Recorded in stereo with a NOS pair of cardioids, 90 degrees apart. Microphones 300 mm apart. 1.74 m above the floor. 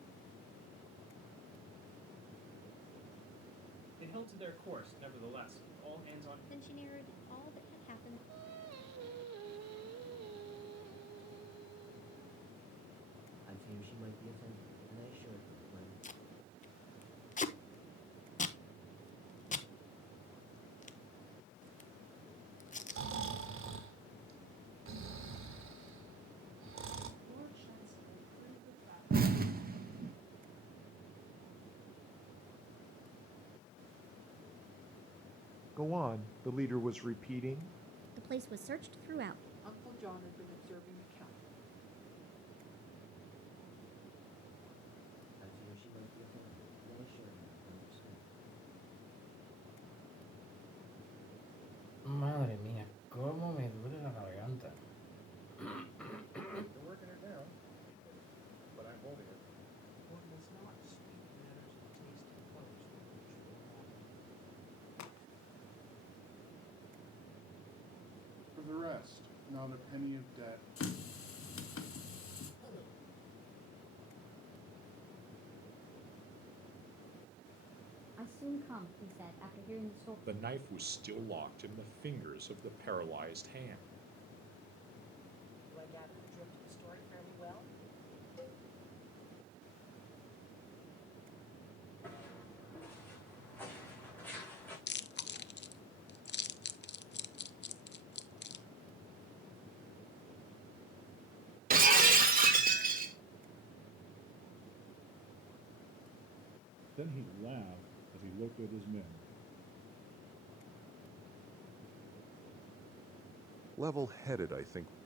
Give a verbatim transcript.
They held to their course, nevertheless, with all hands on... Then she narrated all that had happened. I fear she might be offended, and I assured her when... Go on, the leader was repeating. The place was searched throughout. Uncle John had been observing the camp. I fear she might be offended, and I assure her. Madre mía, cómo me duele la garganta. You're working her down, but I'm holding it. One does not speak matters of taste and colors with ritual law. For the rest, not a penny of debt. I soon come, he said, after hearing the story. The knife was still locked in the fingers of the paralyzed hand. Do I gather the drift of the story fairly well? Then he laughed as he looked at his men. Level-headed, I think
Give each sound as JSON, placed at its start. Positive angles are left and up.
{"t": 4.0, "sound": "a man speaking", "azimuth_deg": -20, "distance_m": 7.0}
{"t": 6.5, "sound": "a woman speaking", "azimuth_deg": 25, "distance_m": 1.6}
{"t": 8.3, "sound": "singing", "azimuth_deg": -60, "distance_m": 1.5}
{"t": 13.4, "sound": "a man speaking", "azimuth_deg": -5, "distance_m": 6.0}
{"t": 16.0, "sound": "tape being pulled", "azimuth_deg": 25, "distance_m": 1.4}
{"t": 22.9, "sound": "snoring", "azimuth_deg": -45, "distance_m": 3.5}
{"t": 27.2, "sound": "a woman speaking", "azimuth_deg": -35, "distance_m": 3.5}
{"t": 29.1, "sound": "an explosion", "azimuth_deg": -30, "distance_m": 1.9}
{"t": 35.8, "sound": "a man speaking", "azimuth_deg": 0, "distance_m": 0.9}
{"t": 38.2, "sound": "a woman speaking", "azimuth_deg": -35, "distance_m": 0.7}
{"t": 39.6, "sound": "a woman speaking", "azimuth_deg": 0, "distance_m": 4.5}
{"t": 45.4, "sound": "a man speaking", "azimuth_deg": -15, "distance_m": 5.0}
{"t": 52.0, "sound": "a cough", "azimuth_deg": 5, "distance_m": 8.0}
{"t": 56.7, "sound": "a man speaking", "azimuth_deg": -10, "distance_m": 7.0}
{"t": 60.1, "sound": "a woman speaking", "azimuth_deg": 20, "distance_m": 7.5}
{"t": 65.0, "sound": "a crack", "azimuth_deg": 70, "distance_m": 1.4}
{"t": 68.6, "sound": "a man speaking", "azimuth_deg": -15, "distance_m": 3.5}
{"t": 70.8, "sound": "a running tap", "azimuth_deg": 50, "distance_m": 2.5}
{"t": 72.6, "sound": "a man speaking", "azimuth_deg": 10, "distance_m": 9.0}
{"t": 78.2, "sound": "a woman speaking", "azimuth_deg": -5, "distance_m": 1.9}
{"t": 80.3, "sound": "a man speaking", "azimuth_deg": -35, "distance_m": 1.7}
{"t": 85.7, "sound": "a man speaking", "azimuth_deg": 10, "distance_m": 9.5}
{"t": 88.4, "sound": "a cowbell", "azimuth_deg": 5, "distance_m": 9.5}
{"t": 92.0, "sound": "footsteps", "azimuth_deg": 5, "distance_m": 6.5}
{"t": 94.9, "sound": "chewing", "azimuth_deg": 35, "distance_m": 1.1}
{"t": 101.7, "sound": "breaking glass", "azimuth_deg": -30, "distance_m": 3.5}
{"t": 107.0, "sound": "a man speaking", "azimuth_deg": -25, "distance_m": 1.2}
{"t": 113.8, "sound": "a man speaking", "azimuth_deg": -10, "distance_m": 0.5}